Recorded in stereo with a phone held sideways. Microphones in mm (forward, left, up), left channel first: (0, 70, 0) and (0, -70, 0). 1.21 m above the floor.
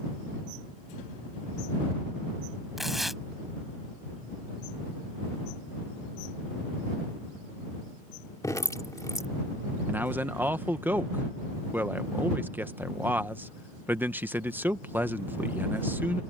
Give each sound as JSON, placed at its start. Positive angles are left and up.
{"t": 2.8, "sound": "tearing paper", "side_deg": 0}
{"t": 8.4, "sound": "dripping", "side_deg": 25}
{"t": 9.9, "sound": "a man speaking", "side_deg": -15}